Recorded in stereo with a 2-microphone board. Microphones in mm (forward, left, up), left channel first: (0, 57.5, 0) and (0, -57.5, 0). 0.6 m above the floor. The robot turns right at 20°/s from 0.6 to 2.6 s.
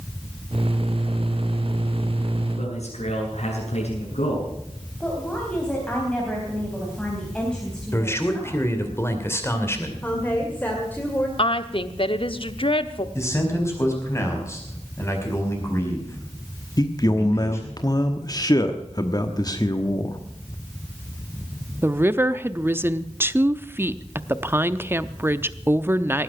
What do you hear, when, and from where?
2.6 s a man speaking: 75° left (ahead or behind), 6 m
5.0 s a woman speaking: 10° left (ahead or behind), 3.5 m
7.9 s a man speaking: 20° left (ahead or behind), 2.5 m
10.0 s a woman speaking: 15° left (ahead or behind), 2.5 m
11.4 s a woman speaking: 50° left (ahead or behind), 1.1 m
13.2 s a man speaking: 25° left (ahead or behind), 5 m
16.8 s a man speaking: 35° left (ahead or behind), 1.1 m
21.8 s a woman speaking: 20° right (ahead or behind), 0.6 m